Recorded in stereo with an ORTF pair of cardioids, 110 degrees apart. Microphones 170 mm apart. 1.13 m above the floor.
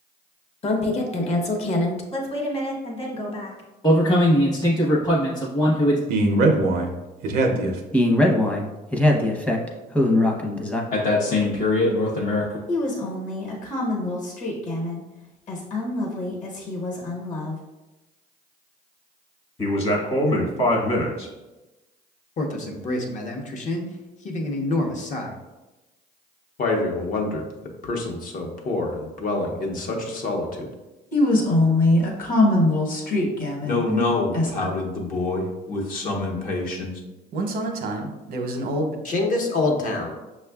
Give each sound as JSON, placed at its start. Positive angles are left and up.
{"t": 0.6, "sound": "a woman speaking", "azimuth_deg": 40, "distance_m": 0.9}
{"t": 2.1, "sound": "a woman speaking", "azimuth_deg": 35, "distance_m": 1.2}
{"t": 3.8, "sound": "a man speaking", "azimuth_deg": 25, "distance_m": 0.9}
{"t": 6.1, "sound": "a man speaking", "azimuth_deg": -65, "distance_m": 0.5}
{"t": 7.9, "sound": "a man speaking", "azimuth_deg": 10, "distance_m": 0.7}
{"t": 10.9, "sound": "a man speaking", "azimuth_deg": 50, "distance_m": 0.7}
{"t": 12.7, "sound": "a woman speaking", "azimuth_deg": 45, "distance_m": 1.1}
{"t": 19.6, "sound": "a man speaking", "azimuth_deg": 35, "distance_m": 1.2}
{"t": 22.4, "sound": "a man speaking", "azimuth_deg": 50, "distance_m": 0.8}
{"t": 26.6, "sound": "a man speaking", "azimuth_deg": 55, "distance_m": 0.9}
{"t": 31.1, "sound": "a woman speaking", "azimuth_deg": 55, "distance_m": 1.2}
{"t": 33.7, "sound": "a man speaking", "azimuth_deg": 60, "distance_m": 1.0}
{"t": 37.3, "sound": "a man speaking", "azimuth_deg": -65, "distance_m": 0.7}
{"t": 39.0, "sound": "a man speaking", "azimuth_deg": 50, "distance_m": 0.9}